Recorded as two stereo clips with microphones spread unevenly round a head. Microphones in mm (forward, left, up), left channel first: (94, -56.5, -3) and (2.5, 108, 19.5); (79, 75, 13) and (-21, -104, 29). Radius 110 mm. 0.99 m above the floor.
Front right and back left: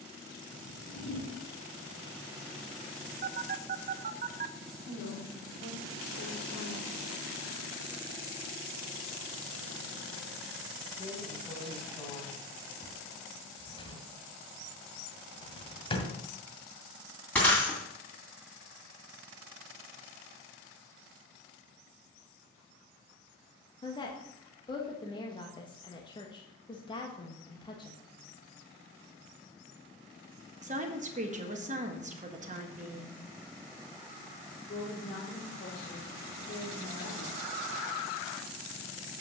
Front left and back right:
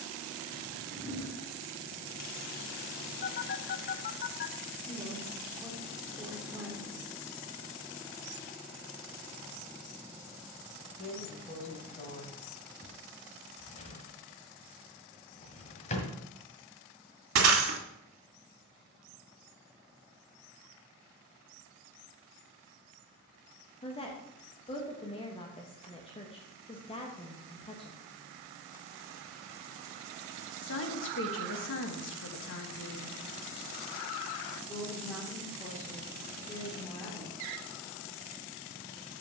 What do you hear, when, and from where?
0.7 s a whoosh: 40° right, 1.0 m
3.2 s a phone buzzing: 85° left, 0.7 m
4.8 s a woman speaking: 35° right, 3.5 m
11.0 s a drawer: 5° left, 1.6 m
17.4 s breaking glass: 145° right, 2.0 m
23.8 s a woman speaking: straight ahead, 1.2 m
30.6 s a woman speaking: 70° left, 1.6 m
34.7 s a woman speaking: 15° right, 2.5 m